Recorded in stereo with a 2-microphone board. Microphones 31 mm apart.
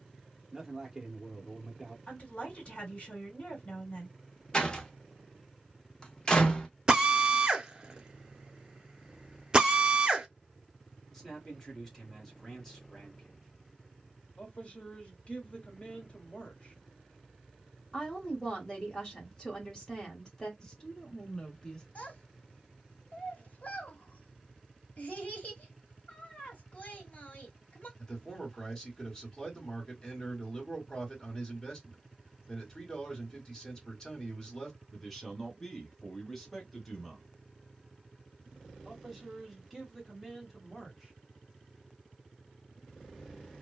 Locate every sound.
0.5 s a man speaking: 10° right (ahead or behind), 0.9 m
2.1 s a woman speaking: 45° left (ahead or behind), 1.7 m
4.5 s a door slam: 30° left (ahead or behind), 0.7 m
6.9 s a drill: 30° right (ahead or behind), 0.6 m
11.1 s a man speaking: 15° left (ahead or behind), 1.5 m
14.4 s a man speaking: 40° left (ahead or behind), 1.3 m
17.9 s a woman speaking: 20° left (ahead or behind), 1.4 m
20.6 s a woman speaking: 20° left (ahead or behind), 0.8 m
21.9 s a child speaking: 55° left (ahead or behind), 1.4 m
28.0 s a man speaking: 20° left (ahead or behind), 1.4 m
34.9 s a man speaking: 10° left (ahead or behind), 1.2 m
38.9 s a man speaking: 5° right (ahead or behind), 1.4 m